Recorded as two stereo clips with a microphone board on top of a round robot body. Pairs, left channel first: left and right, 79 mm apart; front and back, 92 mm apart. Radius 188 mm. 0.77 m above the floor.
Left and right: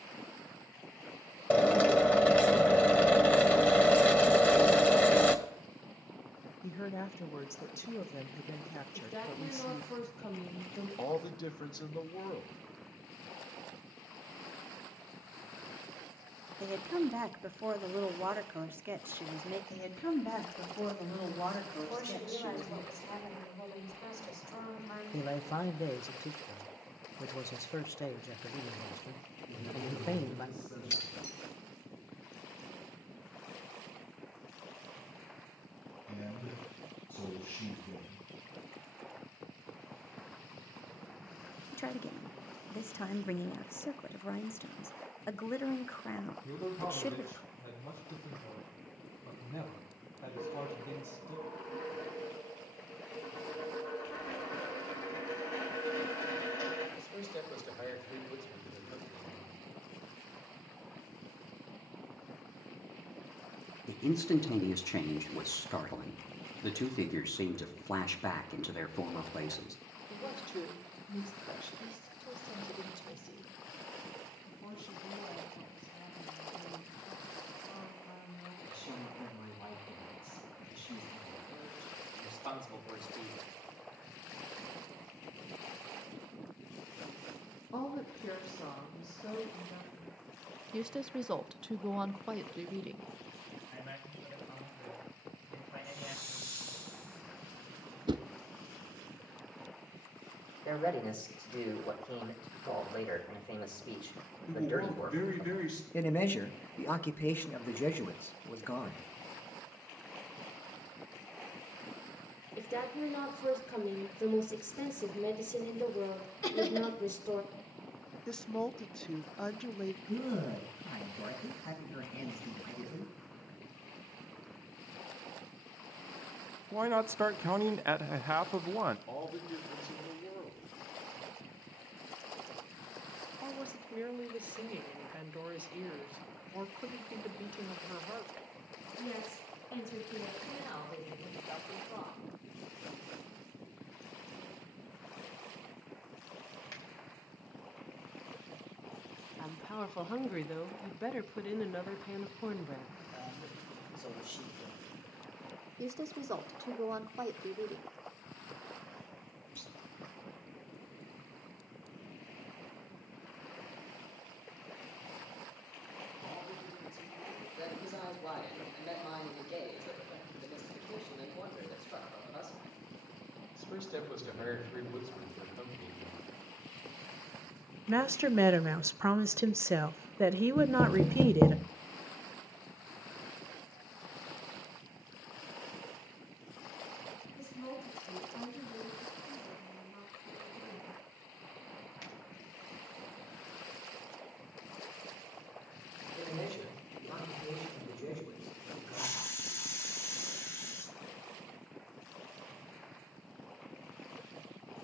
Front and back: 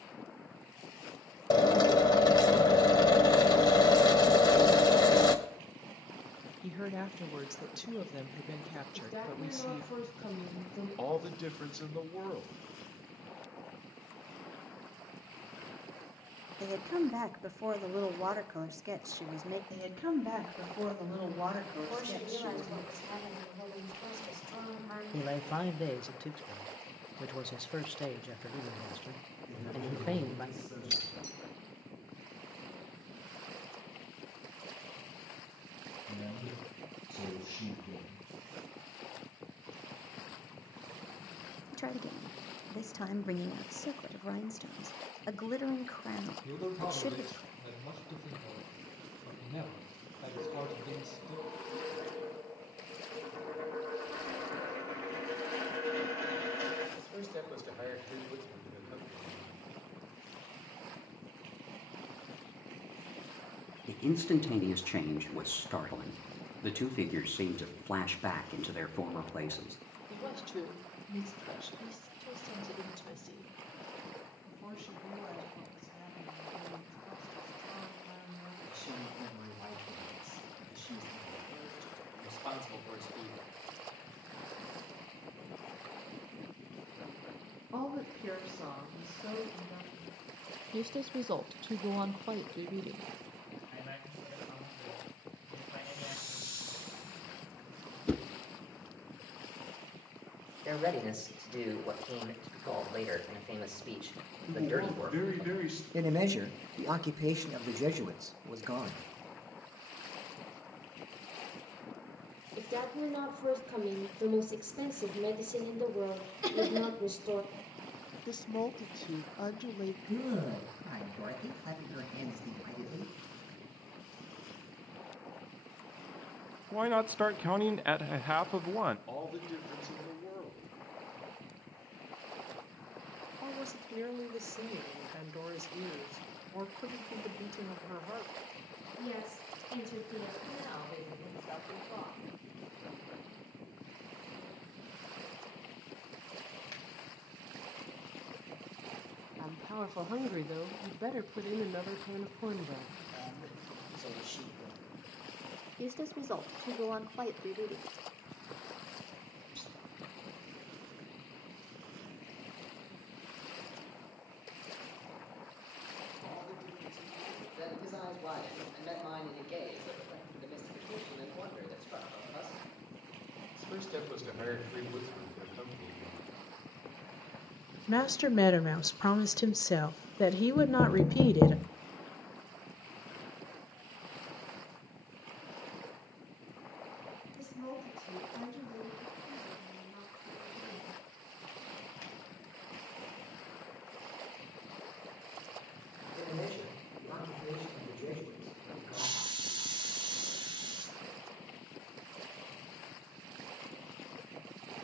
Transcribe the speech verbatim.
He heard afterwards that two of them had been captured, but Exactly in our received first coming, the all the difference in the world. They had come back before the little watercolor sketch she was making. They had come back before the little watercolor Before sketch she she realized was what was happening, holding first a strong heart. He lay five days at Tewkesbury, which was his first stage after leaving Gloucester, and he feigned by... And so she feigned. He tried again, this time bringing out a circlet of rhinestones, a glittering crown the other that should have... had much to think of, but never had his heart been still. His first step was to hire three woodsmen to accompany him. The instantaneous change was startling. The two figures seemed to flash back into their former places. It was true. Miss Crutchley set herself to intimacy. Before she realized what was happening, holding fast a strong iron weapon. She only had my life events, because she was the inherit, responsible for its fate. All that Pierre saw was so indefinite. Eustace resolved to go on quietly reading. I am acting for the common good, and if by any accident... Their readiness to do what came to be called later in a famous speech, the dirty work. Very, very... In a measure, the occupation of the Jesuits was gone. If that were not forthcoming, the most expensive medicine in the world would not restore... This multitude undulated... Good, cried Dorothy, clapping her hands delightedly. Why not start counting at a half of one? All the difference in the world. Or was it merely the singing in Pandora's ears? Or could it be the beating of her heart? Yes, answered Pierre, now busying himself in thought. I'm powerful hungry, though. You'd better put in another pan of cornbread. And so was she feigned. Eustace resolved to go on quietly reading. All the difference in the world. Then his eyes widened and met mine in a gaze that reflected the mystification and wonder that struck both of us. His first step was to hire three woodsmen to accompany him. Master Meadow-Mouse promised himself that he would not repeat it. This multitude undulated confusingly in a nocturnal gloom. In a measure, the occupation of the Jesuits was gone.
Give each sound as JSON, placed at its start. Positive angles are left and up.
{"t": 1.5, "sound": "a drill", "azimuth_deg": 25, "distance_m": 1.5}
{"t": 6.6, "sound": "a woman speaking", "azimuth_deg": 100, "distance_m": 1.1}
{"t": 8.9, "sound": "a woman speaking", "azimuth_deg": 45, "distance_m": 3.5}
{"t": 11.0, "sound": "a man speaking", "azimuth_deg": 80, "distance_m": 1.2}
{"t": 16.6, "sound": "a woman speaking", "azimuth_deg": -140, "distance_m": 0.8}
{"t": 19.7, "sound": "a woman speaking", "azimuth_deg": 125, "distance_m": 2.5}
{"t": 21.8, "sound": "a woman speaking", "azimuth_deg": 120, "distance_m": 7.0}
{"t": 25.1, "sound": "a man speaking", "azimuth_deg": 75, "distance_m": 1.1}
{"t": 29.5, "sound": "a man speaking", "azimuth_deg": 90, "distance_m": 8.5}
{"t": 30.9, "sound": "breaking glass", "azimuth_deg": 135, "distance_m": 4.5}
{"t": 36.1, "sound": "a man speaking", "azimuth_deg": 40, "distance_m": 5.0}
{"t": 41.7, "sound": "a woman speaking", "azimuth_deg": 40, "distance_m": 0.7}
{"t": 46.4, "sound": "a man speaking", "azimuth_deg": 35, "distance_m": 7.5}
{"t": 50.4, "sound": "a dropped coin", "azimuth_deg": 120, "distance_m": 5.0}
{"t": 57.0, "sound": "a man speaking", "azimuth_deg": 125, "distance_m": 5.5}
{"t": 63.9, "sound": "a man speaking", "azimuth_deg": 60, "distance_m": 1.4}
{"t": 70.1, "sound": "a woman speaking", "azimuth_deg": 85, "distance_m": 4.0}
{"t": 74.5, "sound": "a woman speaking", "azimuth_deg": 95, "distance_m": 6.0}
{"t": 78.7, "sound": "a woman speaking", "azimuth_deg": 100, "distance_m": 6.0}
{"t": 82.1, "sound": "a man speaking", "azimuth_deg": 95, "distance_m": 7.5}
{"t": 87.7, "sound": "a woman speaking", "azimuth_deg": 115, "distance_m": 2.5}
{"t": 90.7, "sound": "a woman speaking", "azimuth_deg": -170, "distance_m": 0.6}
{"t": 93.7, "sound": "a man speaking", "azimuth_deg": 55, "distance_m": 7.5}
{"t": 95.8, "sound": "a hiss", "azimuth_deg": 50, "distance_m": 5.5}
{"t": 98.1, "sound": "a whoosh", "azimuth_deg": -80, "distance_m": 0.7}
{"t": 100.7, "sound": "a man speaking", "azimuth_deg": 105, "distance_m": 3.5}
{"t": 104.5, "sound": "a man speaking", "azimuth_deg": 105, "distance_m": 5.5}
{"t": 105.9, "sound": "a man speaking", "azimuth_deg": 145, "distance_m": 1.2}
{"t": 112.6, "sound": "a woman speaking", "azimuth_deg": 145, "distance_m": 3.5}
{"t": 116.4, "sound": "laughter", "azimuth_deg": 135, "distance_m": 2.0}
{"t": 118.3, "sound": "a woman speaking", "azimuth_deg": 10, "distance_m": 0.6}
{"t": 120.1, "sound": "a man speaking", "azimuth_deg": 135, "distance_m": 4.5}
{"t": 126.7, "sound": "a man speaking", "azimuth_deg": -120, "distance_m": 0.5}
{"t": 129.1, "sound": "a man speaking", "azimuth_deg": 80, "distance_m": 3.0}
{"t": 133.4, "sound": "a woman speaking", "azimuth_deg": -150, "distance_m": 1.1}
{"t": 139.0, "sound": "a woman speaking", "azimuth_deg": 40, "distance_m": 7.0}
{"t": 140.4, "sound": "a woman speaking", "azimuth_deg": 60, "distance_m": 3.5}
{"t": 146.7, "sound": "a finger snap", "azimuth_deg": 50, "distance_m": 4.5}
{"t": 149.4, "sound": "a woman speaking", "azimuth_deg": 165, "distance_m": 0.8}
{"t": 153.1, "sound": "a man speaking", "azimuth_deg": 85, "distance_m": 4.5}
{"t": 155.8, "sound": "a woman speaking", "azimuth_deg": -125, "distance_m": 0.9}
{"t": 159.6, "sound": "a clunk", "azimuth_deg": 150, "distance_m": 2.5}
{"t": 166.2, "sound": "a man speaking", "azimuth_deg": 45, "distance_m": 6.5}
{"t": 167.6, "sound": "a man speaking", "azimuth_deg": 80, "distance_m": 7.5}
{"t": 173.5, "sound": "a man speaking", "azimuth_deg": 115, "distance_m": 5.5}
{"t": 177.9, "sound": "a woman speaking", "azimuth_deg": -40, "distance_m": 0.6}
{"t": 180.6, "sound": "knocking", "azimuth_deg": 10, "distance_m": 0.5}
{"t": 187.4, "sound": "a woman speaking", "azimuth_deg": 45, "distance_m": 9.0}
{"t": 192.0, "sound": "a finger snap", "azimuth_deg": 60, "distance_m": 5.0}
{"t": 196.2, "sound": "a man speaking", "azimuth_deg": 65, "distance_m": 4.5}
{"t": 198.9, "sound": "a hiss", "azimuth_deg": 150, "distance_m": 0.6}